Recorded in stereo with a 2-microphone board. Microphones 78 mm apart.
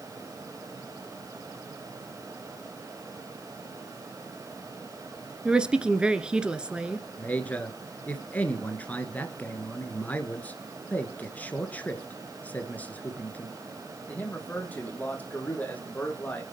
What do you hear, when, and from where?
5.5 s a woman speaking: 10° right (ahead or behind), 1.3 m
7.2 s a man speaking: 20° left (ahead or behind), 1.7 m
14.1 s a man speaking: 20° left (ahead or behind), 3.5 m